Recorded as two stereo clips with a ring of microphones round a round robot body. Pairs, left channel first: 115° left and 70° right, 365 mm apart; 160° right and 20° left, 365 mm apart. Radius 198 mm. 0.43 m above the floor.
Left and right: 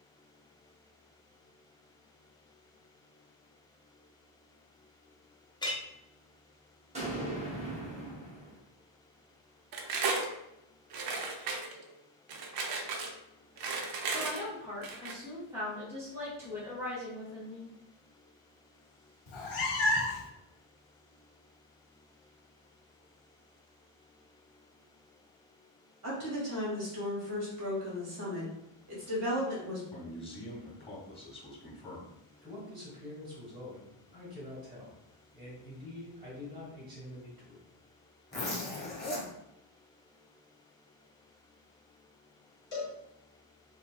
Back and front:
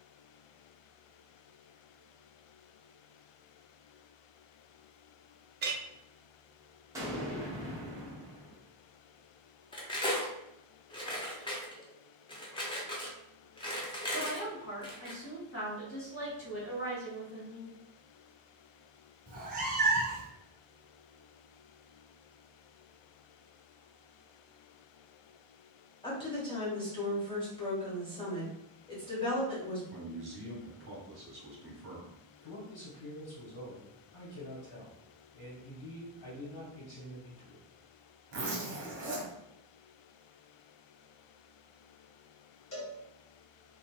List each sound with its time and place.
5.6 s a clink: 50° left, 0.5 m
7.0 s an explosion: 40° right, 1.1 m
9.7 s cutlery clinking: 80° right, 0.6 m
14.1 s a woman speaking: 145° right, 1.3 m
19.3 s a cat meowing: 90° left, 1.0 m
26.0 s a woman speaking: 85° right, 1.8 m
29.9 s a man speaking: 45° left, 1.6 m
32.4 s a man speaking: 140° right, 1.9 m
38.3 s a zipper: 55° left, 1.6 m
42.7 s a cowbell: 160° left, 1.9 m